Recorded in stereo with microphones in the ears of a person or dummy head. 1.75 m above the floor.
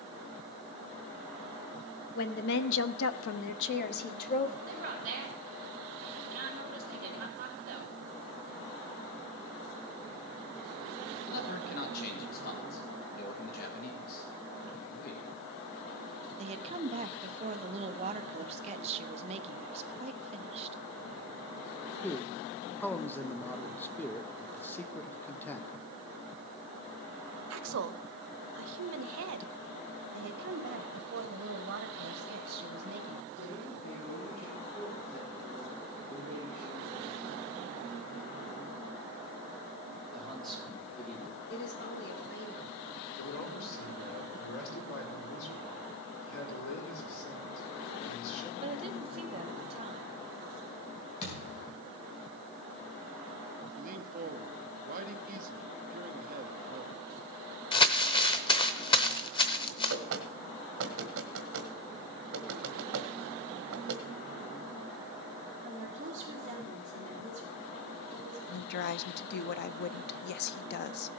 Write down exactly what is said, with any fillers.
When the men jumped up from their chairs, he drove... Letter cannot change its fonts. Go in the Japanese. Wait. They had come back before the little watercolor sketch she was making was quite finished. Two poems in the modern spirit, The Secret of Content. Axel, a human head. They had come back before the little watercolor sketch she was making. The huntsman, the eagle. It is only a dream. The overseer, arrested by the police, had to live as a saint. But I didn't see that at the time. He leaned forward, riding easily, peering ahead at the road. From their close resemblance in their misery, it was... He drives me to do what I wouldn't. Yes, he does.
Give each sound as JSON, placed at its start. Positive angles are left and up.
{"t": 2.1, "sound": "a woman speaking", "side_deg": 50, "distance_m": 1.1}
{"t": 4.7, "sound": "a woman speaking", "side_deg": -40, "distance_m": 3.5}
{"t": 11.3, "sound": "a man speaking", "side_deg": 50, "distance_m": 1.9}
{"t": 16.4, "sound": "a woman speaking", "side_deg": -35, "distance_m": 0.9}
{"t": 22.0, "sound": "a man speaking", "side_deg": 10, "distance_m": 1.0}
{"t": 27.5, "sound": "a woman speaking", "side_deg": -80, "distance_m": 0.8}
{"t": 30.1, "sound": "a woman speaking", "side_deg": -65, "distance_m": 1.2}
{"t": 33.4, "sound": "a woman speaking", "side_deg": 45, "distance_m": 6.5}
{"t": 40.1, "sound": "a man speaking", "side_deg": 0, "distance_m": 5.5}
{"t": 41.5, "sound": "a woman speaking", "side_deg": 55, "distance_m": 2.5}
{"t": 43.2, "sound": "a man speaking", "side_deg": 70, "distance_m": 5.0}
{"t": 48.6, "sound": "a woman speaking", "side_deg": -30, "distance_m": 1.8}
{"t": 51.2, "sound": "a thud", "side_deg": 40, "distance_m": 4.5}
{"t": 53.8, "sound": "a man speaking", "side_deg": -40, "distance_m": 0.9}
{"t": 57.7, "sound": "crumpling", "side_deg": 25, "distance_m": 0.8}
{"t": 59.9, "sound": "knocking", "side_deg": -65, "distance_m": 1.5}
{"t": 65.6, "sound": "a woman speaking", "side_deg": -30, "distance_m": 3.5}
{"t": 68.5, "sound": "a woman speaking", "side_deg": 60, "distance_m": 0.6}